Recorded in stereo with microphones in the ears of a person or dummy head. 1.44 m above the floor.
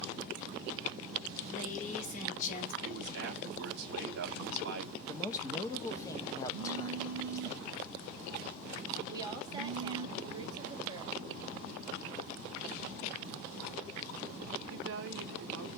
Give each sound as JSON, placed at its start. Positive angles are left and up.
{"t": 1.4, "sound": "a woman speaking", "side_deg": 45, "distance_m": 2.5}
{"t": 2.8, "sound": "a man speaking", "side_deg": -70, "distance_m": 3.0}
{"t": 5.1, "sound": "a man speaking", "side_deg": 20, "distance_m": 1.6}
{"t": 6.5, "sound": "a phone buzzing", "side_deg": -85, "distance_m": 0.6}
{"t": 9.1, "sound": "a woman speaking", "side_deg": -20, "distance_m": 3.5}
{"t": 14.7, "sound": "a woman speaking", "side_deg": -70, "distance_m": 3.0}